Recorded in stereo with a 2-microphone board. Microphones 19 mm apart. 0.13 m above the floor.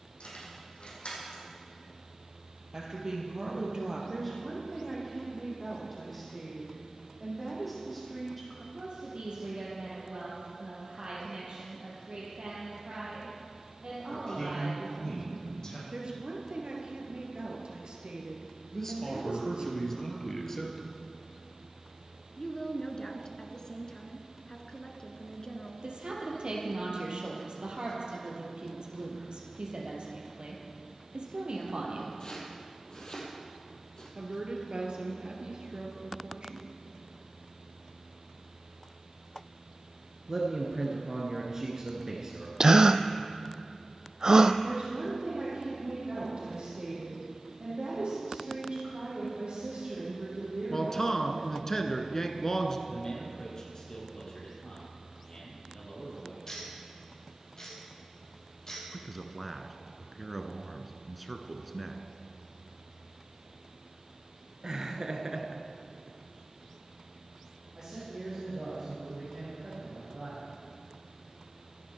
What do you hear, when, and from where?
0.2 s keys jangling: 75° left (ahead or behind), 4 m; by 1.4 s 70° left (ahead or behind), 4.5 m
2.7 s a woman speaking: 35° right (ahead or behind), 3.5 m
4.1 s a woman speaking: centre (ahead or behind), 5.5 m
8.7 s a woman speaking: 55° right (ahead or behind), 3.5 m
14.1 s a man speaking: 35° left (ahead or behind), 6.5 m
15.9 s a woman speaking: 60° right (ahead or behind), 3 m
18.7 s a man speaking: 20° left (ahead or behind), 2.5 m
22.4 s a woman speaking: 35° left (ahead or behind), 1.7 m
25.8 s a woman speaking: 55° right (ahead or behind), 3.5 m
32.2 s chopping: 40° left (ahead or behind), 3.5 m
34.1 s a woman speaking: 55° right (ahead or behind), 2.5 m
40.3 s a man speaking: 30° right (ahead or behind), 1.5 m
42.6 s a gasp: 35° right (ahead or behind), 0.7 m
44.6 s a woman speaking: 60° right (ahead or behind), 5 m
50.7 s a man speaking: 25° left (ahead or behind), 1.2 m
52.9 s a man speaking: 40° left (ahead or behind), 5 m
56.5 s ticking: 25° left (ahead or behind), 4.5 m
58.9 s a man speaking: centre (ahead or behind), 1.2 m
64.6 s laughter: 40° right (ahead or behind), 1.5 m
67.8 s a man speaking: 35° right (ahead or behind), 5.5 m